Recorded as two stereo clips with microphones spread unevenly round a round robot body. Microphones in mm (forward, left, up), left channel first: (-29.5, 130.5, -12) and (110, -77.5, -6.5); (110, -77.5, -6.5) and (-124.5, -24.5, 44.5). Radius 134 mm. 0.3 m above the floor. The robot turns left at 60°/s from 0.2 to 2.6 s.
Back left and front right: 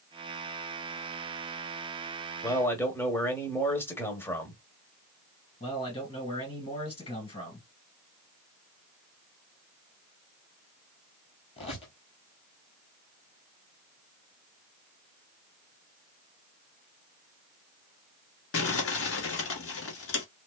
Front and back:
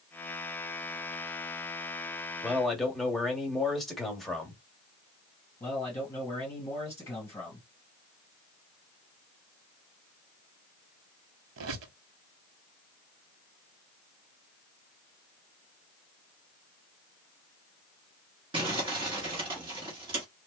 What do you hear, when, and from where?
2.4 s a man speaking: 65° left, 1.0 m; by 4.6 s 55° left, 1.0 m
5.6 s a man speaking: 60° left, 2.5 m
11.6 s a squeak: 165° right, 1.0 m
18.5 s crumpling: 95° left, 1.5 m